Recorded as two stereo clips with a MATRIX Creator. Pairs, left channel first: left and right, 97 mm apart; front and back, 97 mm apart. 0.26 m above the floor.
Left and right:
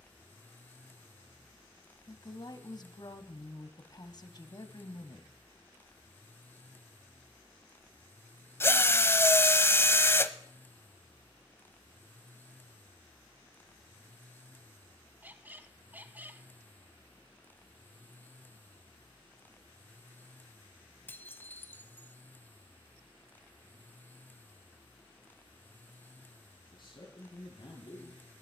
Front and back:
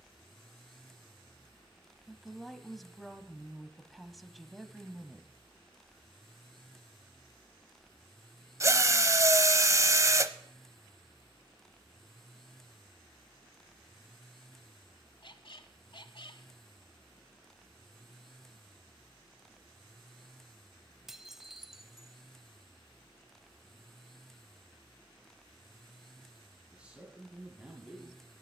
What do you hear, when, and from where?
2.1 s a woman speaking: 90° left, 1.3 m
8.6 s a drill: 140° left, 0.7 m
15.2 s a squeak: 20° right, 0.8 m
21.1 s dishes clattering: 100° left, 0.7 m
26.7 s a man speaking: 105° left, 2.5 m